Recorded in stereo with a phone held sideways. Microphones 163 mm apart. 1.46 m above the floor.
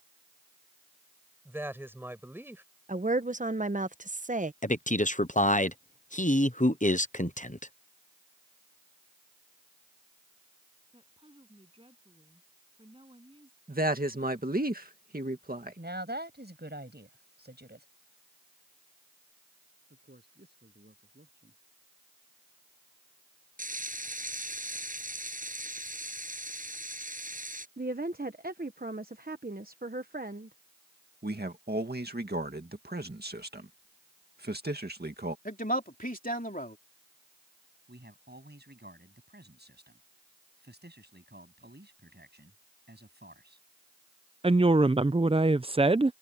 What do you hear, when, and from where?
1.4 s a woman speaking: 15° right (ahead or behind)
2.9 s a woman speaking: 50° right (ahead or behind)
4.6 s a man speaking: 50° left (ahead or behind)
10.9 s a woman speaking: 35° right (ahead or behind)
13.7 s a woman speaking: 60° right (ahead or behind)
15.8 s a woman speaking: 80° right
19.9 s a man speaking: 90° right
23.6 s frying: 55° right (ahead or behind)
27.8 s a woman speaking: 65° right (ahead or behind)
31.2 s a man speaking: 75° right (ahead or behind)
35.5 s a man speaking: 55° left (ahead or behind)
37.9 s a man speaking: 85° right
44.4 s a woman speaking: 35° right (ahead or behind)